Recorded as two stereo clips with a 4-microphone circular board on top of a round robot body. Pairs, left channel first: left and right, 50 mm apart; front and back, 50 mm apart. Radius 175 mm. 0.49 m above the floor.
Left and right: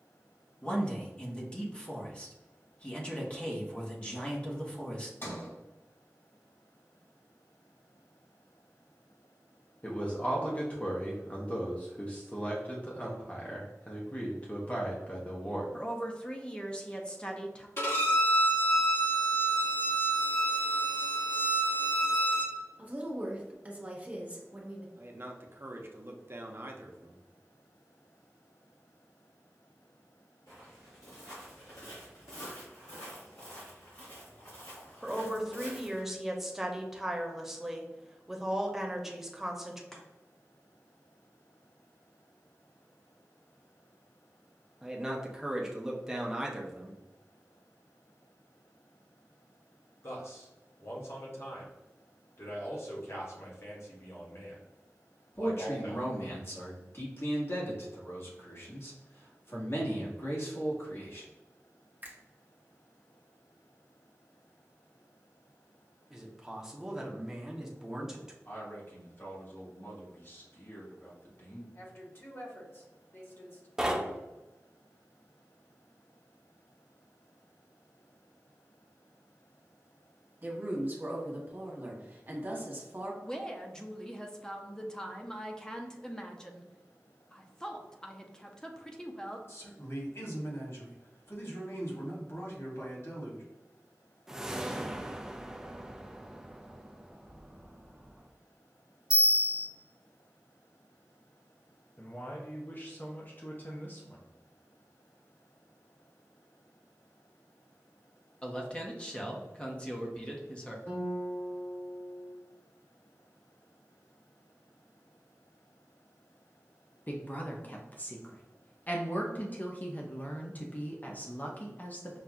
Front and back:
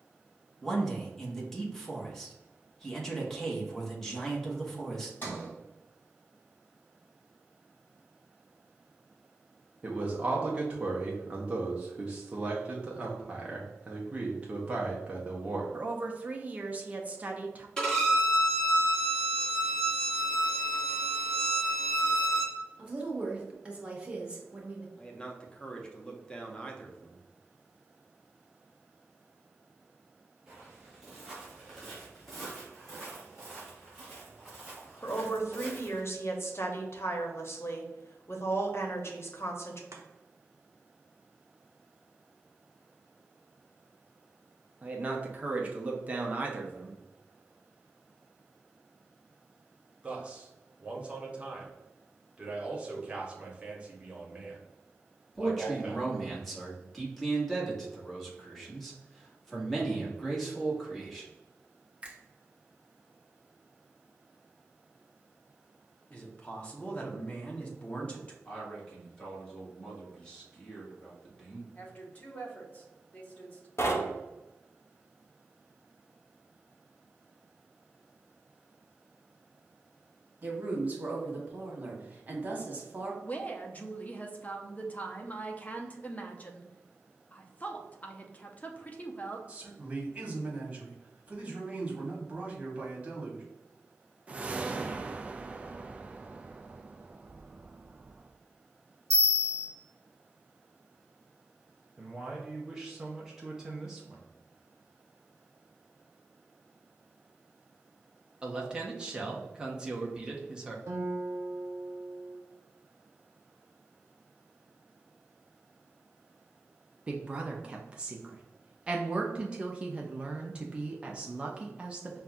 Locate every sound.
0.6 s a man speaking: 70° left, 1.3 m
5.2 s a sliding door: 55° left, 1.8 m
9.8 s a man speaking: 130° left, 1.0 m
15.7 s a woman speaking: 145° left, 0.9 m
17.8 s a violin: 75° left, 1.9 m
22.8 s a woman speaking: 130° right, 1.4 m
25.0 s a man speaking: 70° right, 0.9 m
30.5 s footsteps: 105° left, 0.6 m; by 36.0 s 80° left, 4 m
35.0 s a woman speaking: 10° right, 0.9 m
39.9 s chopping: 170° left, 0.8 m
44.8 s a man speaking: 160° right, 1.1 m
50.0 s a man speaking: 115° left, 1.5 m
55.3 s a man speaking: 85° left, 1.7 m
62.0 s a finger snap: 125° right, 1.2 m
66.1 s a man speaking: 20° right, 1.0 m
68.5 s a man speaking: 70° left, 1.9 m
71.8 s a woman speaking: 55° left, 1.6 m
73.8 s knocking: 10° right, 0.7 m
80.4 s a woman speaking: 130° right, 1.4 m
83.2 s a woman speaking: 25° left, 0.8 m
89.5 s a man speaking: 115° left, 1.6 m
94.3 s a whoosh: 160° right, 0.7 m
99.1 s a bell: 170° right, 1.1 m
102.0 s a man speaking: 105° left, 1.0 m
108.4 s a man speaking: 130° left, 1.1 m
110.9 s a guitar: 155° left, 0.8 m
117.1 s a woman speaking: 120° left, 0.7 m